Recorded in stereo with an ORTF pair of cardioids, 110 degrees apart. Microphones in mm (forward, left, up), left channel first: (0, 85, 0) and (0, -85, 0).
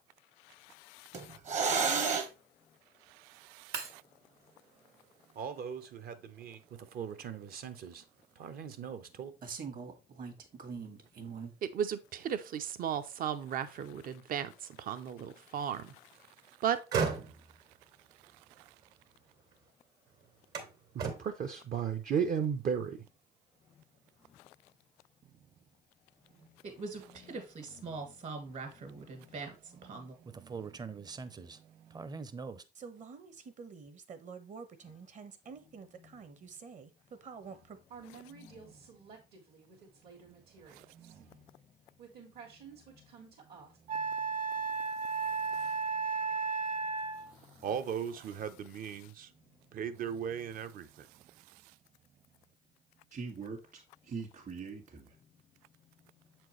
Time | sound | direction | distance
1.1 | a hiss | 40° right | 1.1 m
3.7 | breaking glass | 65° right | 1.6 m
5.3 | a man speaking | 60° right | 1.0 m
6.7 | a man speaking | 60° right | 0.9 m
9.4 | a man speaking | 50° right | 1.7 m
11.6 | a woman speaking | 55° right | 0.7 m
16.9 | a door slam | 70° right | 2 m
20.9 | a man speaking | 45° right | 0.7 m
26.6 | a woman speaking | 45° right | 2 m
30.2 | a man speaking | 25° right | 0.6 m
32.8 | a woman speaking | 45° right | 1.0 m
37.9 | a woman speaking | 65° right | 1.8 m
43.9 | a flute | 55° right | 2 m
47.6 | a man speaking | 50° right | 0.7 m
53.1 | a man speaking | 45° right | 1.7 m